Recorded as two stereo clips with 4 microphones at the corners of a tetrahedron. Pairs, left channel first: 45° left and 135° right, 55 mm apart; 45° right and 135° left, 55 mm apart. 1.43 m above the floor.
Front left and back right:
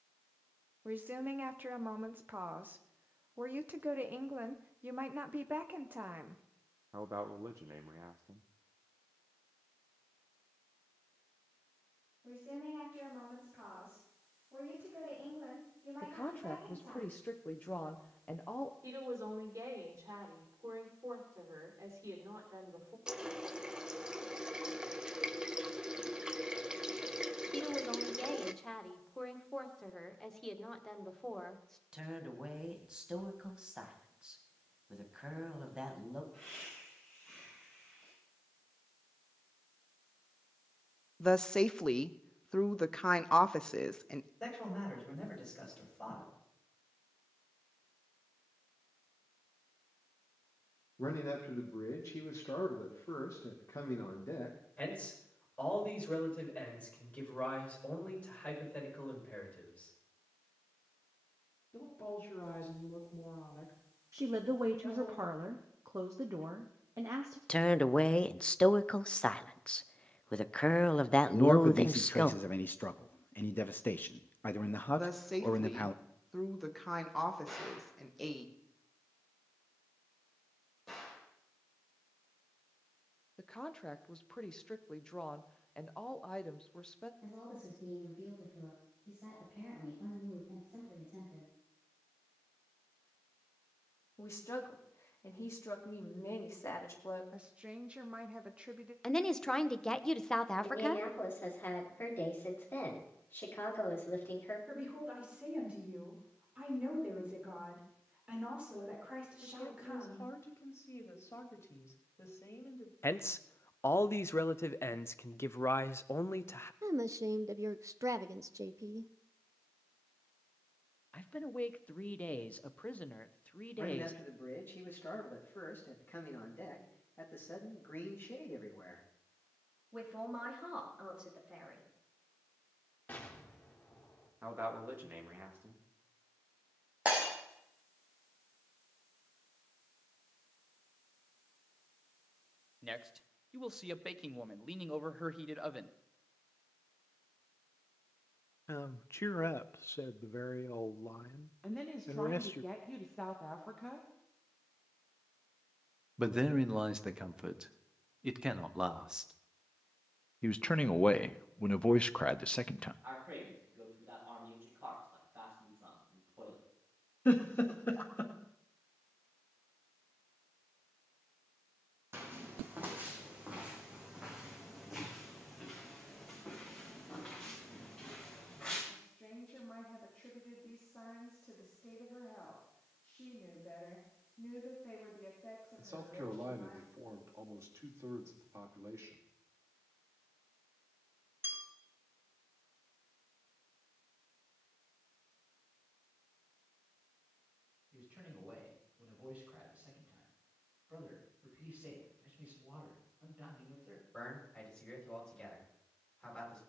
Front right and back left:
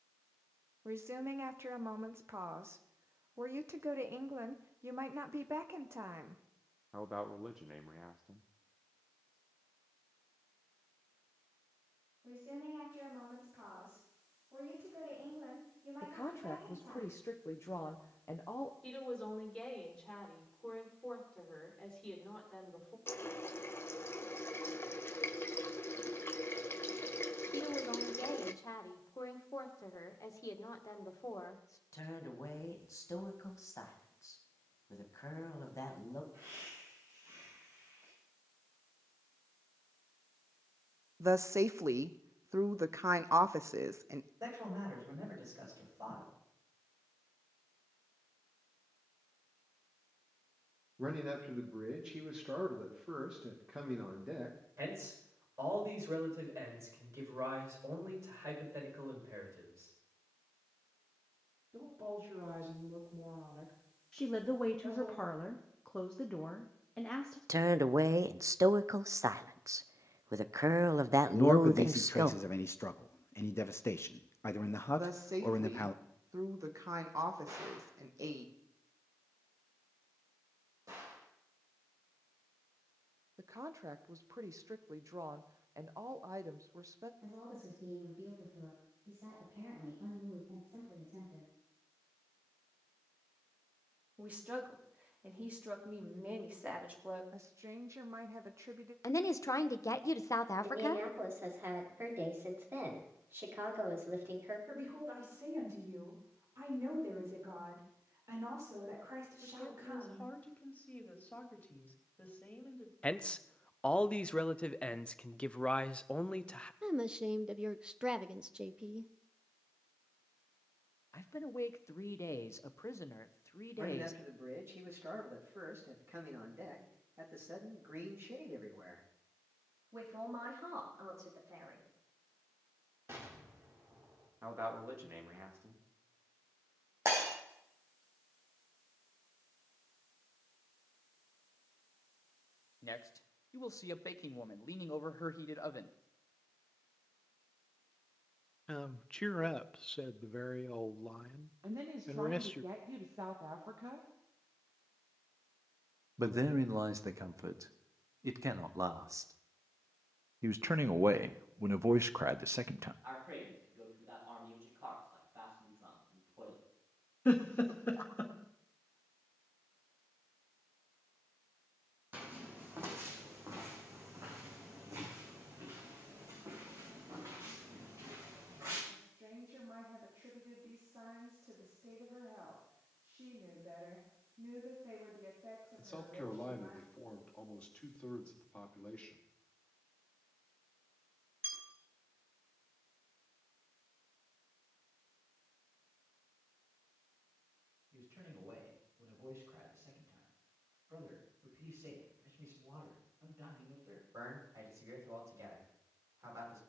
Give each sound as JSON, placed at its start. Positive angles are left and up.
{"t": 0.8, "sound": "a woman speaking", "azimuth_deg": 170, "distance_m": 1.0}
{"t": 6.9, "sound": "a man speaking", "azimuth_deg": -140, "distance_m": 0.7}
{"t": 12.2, "sound": "a woman speaking", "azimuth_deg": 175, "distance_m": 9.5}
{"t": 16.0, "sound": "a woman speaking", "azimuth_deg": -10, "distance_m": 0.8}
{"t": 18.8, "sound": "a woman speaking", "azimuth_deg": -125, "distance_m": 4.5}
{"t": 23.1, "sound": "a running tap", "azimuth_deg": -65, "distance_m": 0.6}
{"t": 27.5, "sound": "a woman speaking", "azimuth_deg": -35, "distance_m": 1.4}
{"t": 31.9, "sound": "a woman speaking", "azimuth_deg": -60, "distance_m": 1.7}
{"t": 36.3, "sound": "laughter", "azimuth_deg": 135, "distance_m": 7.0}
{"t": 41.2, "sound": "a woman speaking", "azimuth_deg": 120, "distance_m": 0.6}
{"t": 44.4, "sound": "a man speaking", "azimuth_deg": 125, "distance_m": 9.5}
{"t": 51.0, "sound": "a man speaking", "azimuth_deg": 65, "distance_m": 1.6}
{"t": 54.8, "sound": "a man speaking", "azimuth_deg": 115, "distance_m": 6.0}
{"t": 61.7, "sound": "a woman speaking", "azimuth_deg": 105, "distance_m": 4.0}
{"t": 64.1, "sound": "a woman speaking", "azimuth_deg": -120, "distance_m": 1.0}
{"t": 67.5, "sound": "a woman speaking", "azimuth_deg": 115, "distance_m": 0.5}
{"t": 71.3, "sound": "a man speaking", "azimuth_deg": -10, "distance_m": 0.5}
{"t": 74.9, "sound": "a woman speaking", "azimuth_deg": 135, "distance_m": 1.6}
{"t": 77.5, "sound": "a gunshot", "azimuth_deg": 135, "distance_m": 4.5}
{"t": 83.4, "sound": "a woman speaking", "azimuth_deg": 120, "distance_m": 0.9}
{"t": 87.2, "sound": "a woman speaking", "azimuth_deg": 160, "distance_m": 8.0}
{"t": 94.2, "sound": "a woman speaking", "azimuth_deg": 75, "distance_m": 2.5}
{"t": 97.3, "sound": "a woman speaking", "azimuth_deg": 160, "distance_m": 1.1}
{"t": 99.0, "sound": "a woman speaking", "azimuth_deg": -35, "distance_m": 0.8}
{"t": 100.6, "sound": "a woman speaking", "azimuth_deg": 90, "distance_m": 3.5}
{"t": 104.7, "sound": "a woman speaking", "azimuth_deg": 160, "distance_m": 5.0}
{"t": 109.4, "sound": "a woman speaking", "azimuth_deg": 15, "distance_m": 2.5}
{"t": 113.0, "sound": "a man speaking", "azimuth_deg": 20, "distance_m": 0.6}
{"t": 116.8, "sound": "a woman speaking", "azimuth_deg": -150, "distance_m": 0.7}
{"t": 121.1, "sound": "a man speaking", "azimuth_deg": -15, "distance_m": 0.8}
{"t": 123.8, "sound": "a man speaking", "azimuth_deg": 95, "distance_m": 3.0}
{"t": 129.9, "sound": "a man speaking", "azimuth_deg": 155, "distance_m": 3.5}
{"t": 133.1, "sound": "an explosion", "azimuth_deg": 105, "distance_m": 2.5}
{"t": 134.4, "sound": "a man speaking", "azimuth_deg": 175, "distance_m": 2.5}
{"t": 137.1, "sound": "breaking glass", "azimuth_deg": 165, "distance_m": 6.5}
{"t": 142.8, "sound": "a man speaking", "azimuth_deg": -50, "distance_m": 0.7}
{"t": 148.7, "sound": "a man speaking", "azimuth_deg": 30, "distance_m": 0.5}
{"t": 151.6, "sound": "a woman speaking", "azimuth_deg": 130, "distance_m": 1.4}
{"t": 156.2, "sound": "a man speaking", "azimuth_deg": 150, "distance_m": 0.8}
{"t": 160.4, "sound": "a man speaking", "azimuth_deg": 115, "distance_m": 0.6}
{"t": 163.0, "sound": "a man speaking", "azimuth_deg": 170, "distance_m": 8.5}
{"t": 167.2, "sound": "a giggle", "azimuth_deg": 0, "distance_m": 1.6}
{"t": 172.1, "sound": "footsteps", "azimuth_deg": -170, "distance_m": 4.0}
{"t": 178.9, "sound": "a woman speaking", "azimuth_deg": 120, "distance_m": 3.5}
{"t": 185.8, "sound": "a man speaking", "azimuth_deg": -115, "distance_m": 2.5}
{"t": 191.4, "sound": "a bell", "azimuth_deg": -175, "distance_m": 1.8}
{"t": 197.9, "sound": "a man speaking", "azimuth_deg": 165, "distance_m": 7.0}
{"t": 204.1, "sound": "a man speaking", "azimuth_deg": 125, "distance_m": 8.0}